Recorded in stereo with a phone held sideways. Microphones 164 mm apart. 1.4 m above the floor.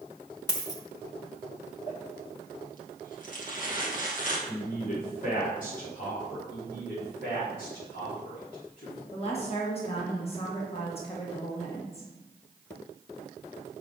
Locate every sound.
0.5 s a dropped coin: 25° left (ahead or behind), 1.2 m
1.9 s crumpling: 55° left (ahead or behind), 1.8 m
4.5 s a man speaking: 55° left (ahead or behind), 4 m
6.5 s a man speaking: 80° left, 4 m
9.1 s a woman speaking: 35° left (ahead or behind), 1.7 m